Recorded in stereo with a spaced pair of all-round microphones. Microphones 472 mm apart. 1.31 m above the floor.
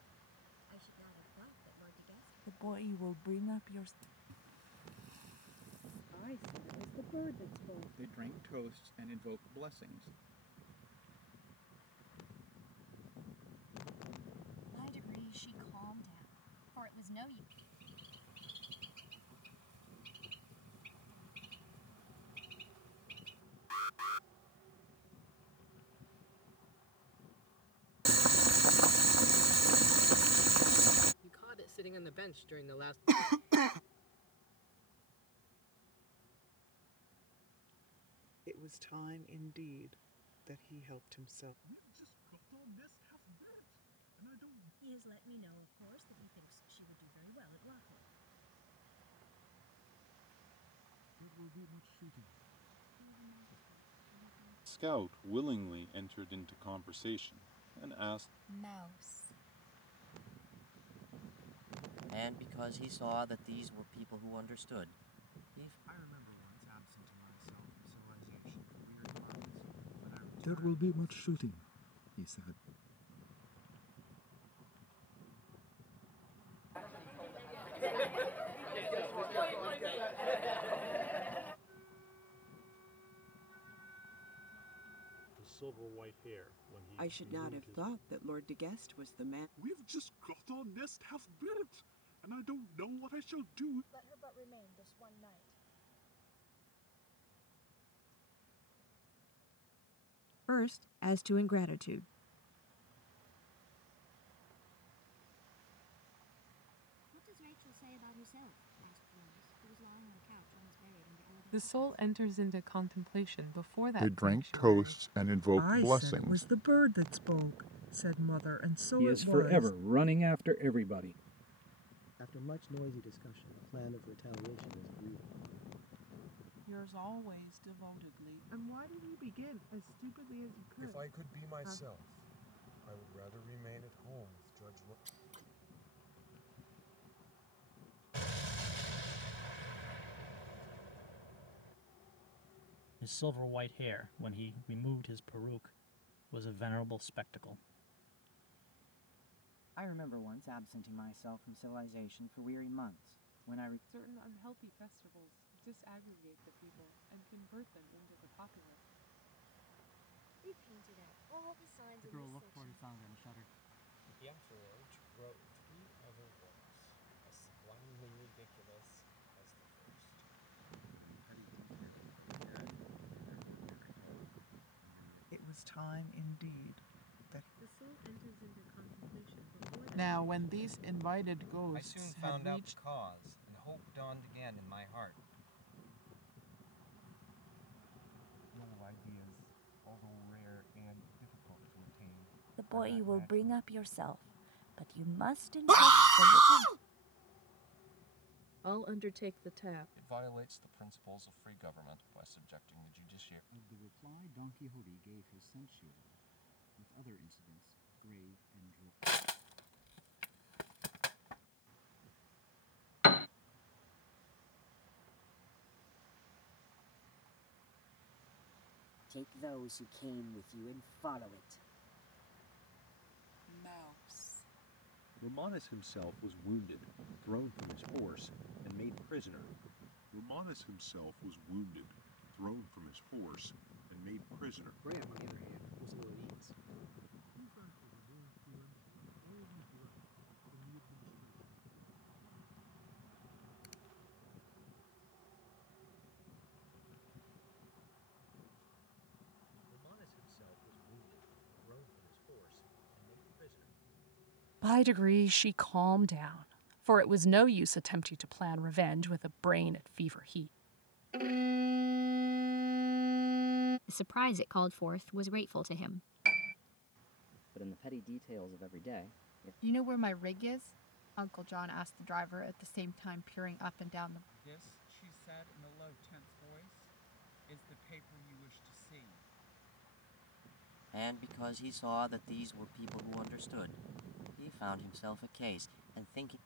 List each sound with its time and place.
0.7 s a woman speaking: 85° right
2.5 s a woman speaking: 60° left (ahead or behind)
4.0 s a splash: 55° right (ahead or behind)
6.1 s a woman speaking: 20° left (ahead or behind)
8.0 s a man speaking: 20° right (ahead or behind)
14.7 s a woman speaking: 75° left (ahead or behind)
17.5 s a bird: 35° right (ahead or behind)
23.7 s an alarm: 60° left (ahead or behind)
28.1 s boiling: 35° right (ahead or behind)
31.2 s a man speaking: 30° left (ahead or behind)
33.1 s a cough: 45° right (ahead or behind)
38.5 s a woman speaking: 15° right (ahead or behind)
41.6 s a man speaking: 65° right (ahead or behind)
44.8 s a woman speaking: 65° right (ahead or behind)
51.2 s a man speaking: 45° right (ahead or behind)
53.0 s a woman speaking: 45° right (ahead or behind)
54.7 s a man speaking: 10° right (ahead or behind)
58.5 s a woman speaking: centre (ahead or behind)
62.1 s a man speaking: 80° right
65.9 s a man speaking: 80° right
70.4 s a man speaking: 35° left (ahead or behind)
76.8 s laughter: 5° left (ahead or behind)
81.7 s a flute: 35° right (ahead or behind)
85.4 s a man speaking: centre (ahead or behind)
87.0 s a woman speaking: 35° right (ahead or behind)
89.6 s a man speaking: 35° right (ahead or behind)
93.9 s a woman speaking: 10° left (ahead or behind)
100.5 s a woman speaking: 35° left (ahead or behind)
107.1 s a woman speaking: 15° right (ahead or behind)
111.5 s a woman speaking: 55° right (ahead or behind)
114.0 s a man speaking: 10° right (ahead or behind)
115.6 s a woman speaking: 70° right (ahead or behind)
119.0 s a man speaking: 20° right (ahead or behind)
122.2 s a man speaking: 30° left (ahead or behind)
126.7 s a woman speaking: 55° right (ahead or behind)
128.5 s a woman speaking: 30° right (ahead or behind)
130.8 s a man speaking: 5° right (ahead or behind)
135.1 s scissors: 15° right (ahead or behind)
138.1 s an explosion: 75° right (ahead or behind)
143.0 s a man speaking: 65° left (ahead or behind)
149.8 s a man speaking: 65° left (ahead or behind)
153.9 s a woman speaking: 60° right (ahead or behind)
160.4 s a woman speaking: 15° right (ahead or behind)
162.0 s a man speaking: 5° left (ahead or behind)
164.2 s a man speaking: 15° left (ahead or behind)
170.9 s a man speaking: 55° right (ahead or behind)
175.3 s a woman speaking: 75° left (ahead or behind)
177.6 s a woman speaking: 25° right (ahead or behind)
179.9 s a woman speaking: 55° right (ahead or behind)
181.7 s a man speaking: 60° right (ahead or behind)
188.5 s a man speaking: 80° left
192.6 s a woman speaking: 70° right (ahead or behind)
195.7 s a scream: 40° right (ahead or behind)
198.6 s a woman speaking: 20° right (ahead or behind)
200.0 s a man speaking: 70° left (ahead or behind)
203.5 s a man speaking: 20° right (ahead or behind)
209.0 s crushing: 65° left (ahead or behind)
213.0 s a piano: 85° left
219.1 s a man speaking: 10° left (ahead or behind)
223.5 s a woman speaking: 60° left (ahead or behind)
225.2 s a man speaking: 65° left (ahead or behind)
230.1 s a man speaking: 50° right (ahead or behind)
234.8 s a man speaking: 40° right (ahead or behind)
237.4 s a man speaking: 35° right (ahead or behind)
243.6 s a finger snap: 85° left
249.7 s a man speaking: 30° left (ahead or behind)
254.6 s a woman speaking: 65° right (ahead or behind)
261.1 s a violin: 15° right (ahead or behind)
263.9 s a woman speaking: 35° left (ahead or behind)
266.2 s a piano: 70° right (ahead or behind)
267.6 s a man speaking: 15° left (ahead or behind)
269.6 s a woman speaking: 70° left (ahead or behind)
274.3 s a woman speaking: 25° left (ahead or behind)
280.9 s a man speaking: 70° left (ahead or behind)